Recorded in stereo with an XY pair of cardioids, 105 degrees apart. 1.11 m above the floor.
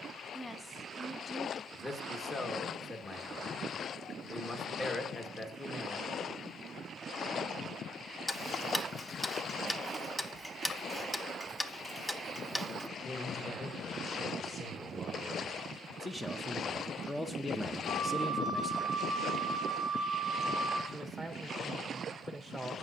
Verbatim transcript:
Yes, indeed. This be so, said my aunt. We must bear it as best we may. Seashells from the Gulf, pearls from the Atlantic, obsidian from Mexico. She was silently put a shawl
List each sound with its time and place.
0.3 s a woman speaking: 5° left, 0.7 m
1.7 s a man speaking: 20° left, 1.7 m
8.3 s ticking: 10° left, 0.7 m
13.0 s a man speaking: 30° left, 4 m
16.0 s a man speaking: 10° left, 0.6 m
17.9 s a flute: 55° left, 3 m
20.9 s a man speaking: 15° right, 0.8 m